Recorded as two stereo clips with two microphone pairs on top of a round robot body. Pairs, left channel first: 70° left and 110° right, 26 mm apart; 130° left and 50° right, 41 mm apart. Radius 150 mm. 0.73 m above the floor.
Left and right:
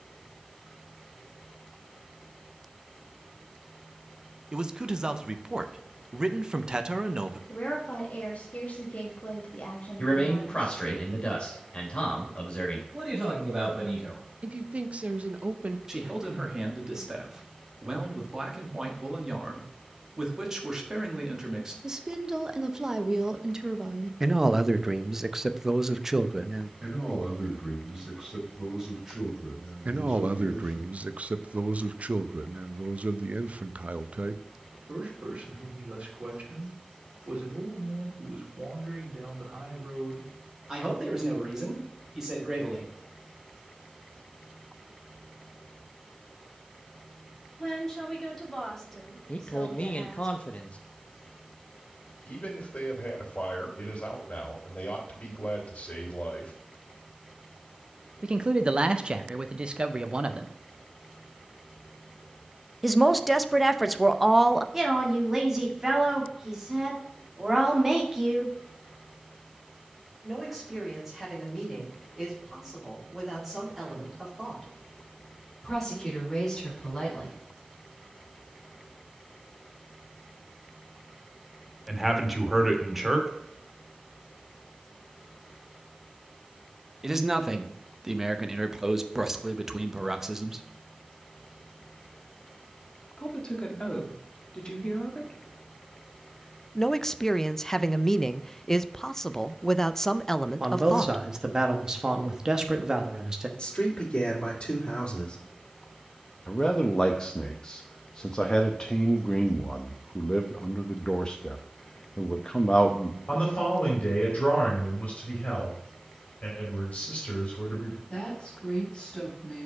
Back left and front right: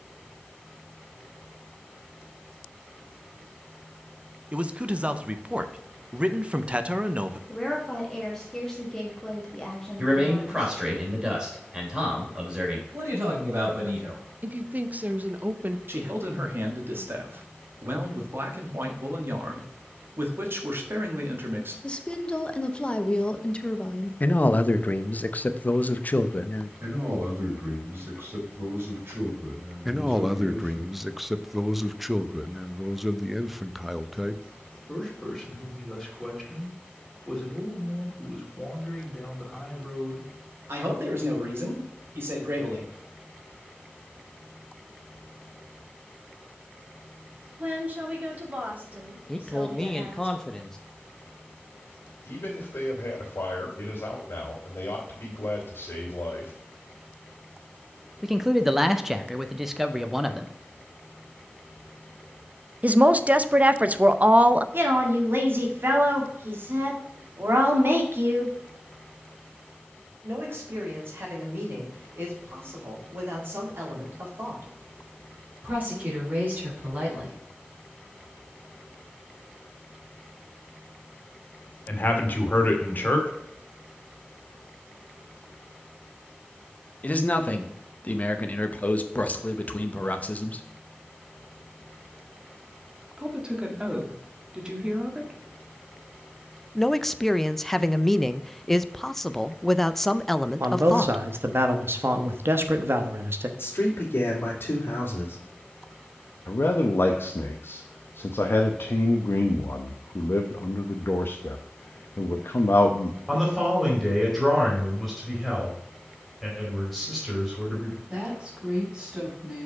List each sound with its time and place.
4.5 s a man speaking: 70° right, 0.9 m
7.5 s a woman speaking: 45° left, 1.7 m
10.0 s a man speaking: 15° left, 3 m
12.9 s a man speaking: 50° right, 4 m
14.4 s a woman speaking: 85° right, 0.9 m
15.9 s a man speaking: 40° right, 1.8 m
21.8 s a woman speaking: straight behind, 1.1 m
24.2 s a man speaking: 165° left, 0.7 m
26.8 s a man speaking: 35° right, 4 m
29.9 s a man speaking: 140° right, 0.7 m
34.7 s a man speaking: 140° right, 2.5 m
40.7 s a man speaking: 35° right, 3.5 m
47.6 s a woman speaking: 10° right, 3 m
49.3 s a man speaking: 50° left, 0.7 m
52.2 s a man speaking: 100° left, 2.5 m
58.2 s a man speaking: 130° right, 0.8 m
62.8 s a woman speaking: 20° right, 0.7 m
64.7 s a woman speaking: 35° right, 2 m
70.2 s a man speaking: 30° right, 4 m
75.6 s a woman speaking: 10° right, 3 m
81.9 s a man speaking: 160° left, 1.9 m
87.0 s a man speaking: 165° left, 0.8 m
93.2 s a woman speaking: 15° left, 1.9 m
96.8 s a man speaking: 50° left, 0.6 m
100.6 s a man speaking: 45° right, 1.1 m
103.6 s a man speaking: 105° left, 2.5 m
106.5 s a man speaking: 125° left, 0.8 m
113.3 s a man speaking: 35° left, 3 m
118.1 s a woman speaking: 15° left, 4.5 m